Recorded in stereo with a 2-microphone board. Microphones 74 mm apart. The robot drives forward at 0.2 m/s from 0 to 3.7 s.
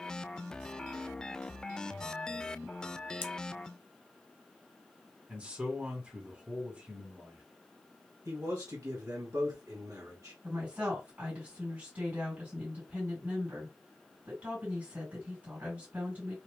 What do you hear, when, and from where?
3.2 s a pop: 30° left (ahead or behind), 0.6 m
5.3 s a man speaking: 20° right (ahead or behind), 1.3 m
8.2 s a man speaking: 50° right (ahead or behind), 1.7 m
10.4 s a woman speaking: 25° right (ahead or behind), 2 m